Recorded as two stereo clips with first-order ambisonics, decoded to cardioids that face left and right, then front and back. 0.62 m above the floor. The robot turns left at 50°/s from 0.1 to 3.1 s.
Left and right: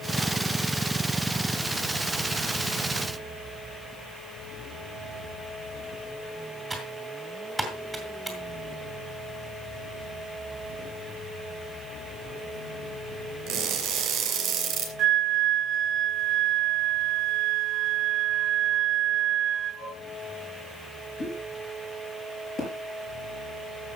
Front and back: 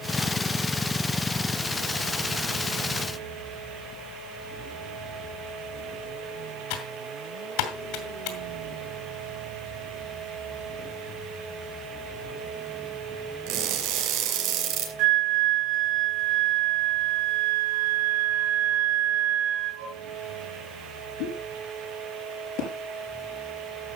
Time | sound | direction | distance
6.7 | typing on a keyboard | straight ahead | 2.5 m
13.5 | crushing | 150° right | 4 m
15.0 | a flute | 150° right | 3.5 m
21.2 | a pop | 35° left | 5.5 m